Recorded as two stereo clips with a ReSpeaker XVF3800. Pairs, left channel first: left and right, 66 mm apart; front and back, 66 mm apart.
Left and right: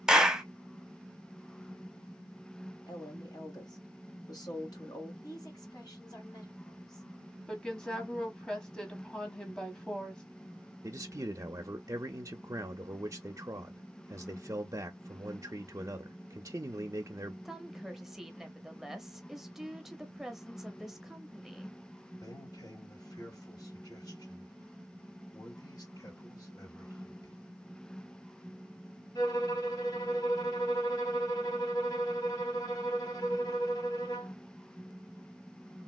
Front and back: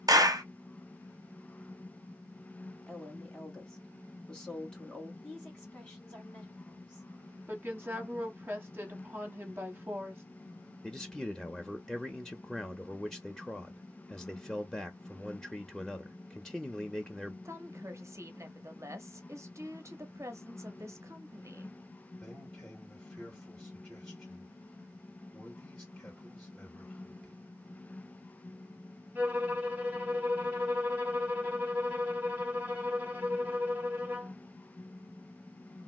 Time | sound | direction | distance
0.1 | a clap | 170° right | 0.6 m
2.9 | a woman speaking | 75° left | 1.4 m
5.2 | a woman speaking | 70° left | 2 m
7.5 | a woman speaking | 160° left | 1.1 m
10.8 | a man speaking | 85° right | 0.6 m
17.4 | a woman speaking | 170° right | 0.6 m
22.2 | a man speaking | 80° left | 2.5 m
29.1 | a violin | 115° left | 1.4 m